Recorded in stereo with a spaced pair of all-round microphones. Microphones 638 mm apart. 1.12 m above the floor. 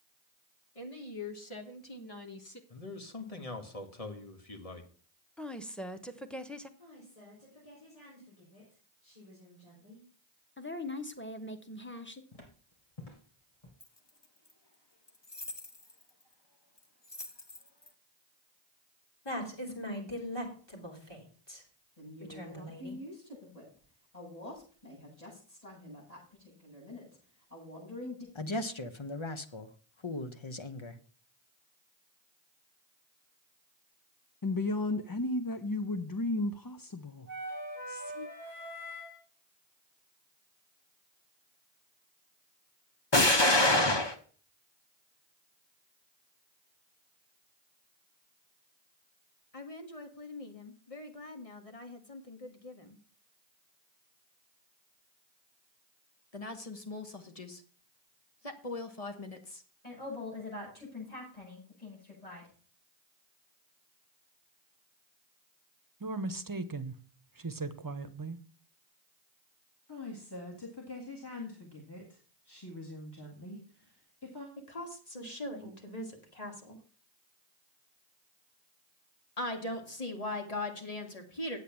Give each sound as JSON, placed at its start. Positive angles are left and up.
{"t": 0.8, "sound": "a woman speaking", "side_deg": 60, "distance_m": 1.9}
{"t": 2.7, "sound": "a man speaking", "side_deg": 65, "distance_m": 1.6}
{"t": 5.4, "sound": "a woman speaking", "side_deg": 0, "distance_m": 0.9}
{"t": 6.8, "sound": "a woman speaking", "side_deg": 75, "distance_m": 4.5}
{"t": 10.6, "sound": "a woman speaking", "side_deg": 20, "distance_m": 1.2}
{"t": 12.3, "sound": "footsteps", "side_deg": 60, "distance_m": 2.5}
{"t": 13.8, "sound": "keys jangling", "side_deg": 40, "distance_m": 0.9}
{"t": 19.2, "sound": "a woman speaking", "side_deg": 40, "distance_m": 3.5}
{"t": 22.0, "sound": "a woman speaking", "side_deg": 80, "distance_m": 8.5}
{"t": 28.4, "sound": "a man speaking", "side_deg": 45, "distance_m": 0.9}
{"t": 34.4, "sound": "a woman speaking", "side_deg": 35, "distance_m": 0.6}
{"t": 37.3, "sound": "a flute", "side_deg": 25, "distance_m": 5.5}
{"t": 43.1, "sound": "an explosion", "side_deg": 40, "distance_m": 1.2}
{"t": 49.5, "sound": "a woman speaking", "side_deg": 60, "distance_m": 1.6}
{"t": 56.3, "sound": "a woman speaking", "side_deg": 65, "distance_m": 1.5}
{"t": 59.8, "sound": "a woman speaking", "side_deg": 80, "distance_m": 8.5}
{"t": 66.0, "sound": "a woman speaking", "side_deg": -30, "distance_m": 0.8}
{"t": 69.9, "sound": "a woman speaking", "side_deg": 40, "distance_m": 1.8}
{"t": 74.6, "sound": "a woman speaking", "side_deg": 85, "distance_m": 2.5}
{"t": 79.4, "sound": "a woman speaking", "side_deg": 70, "distance_m": 1.9}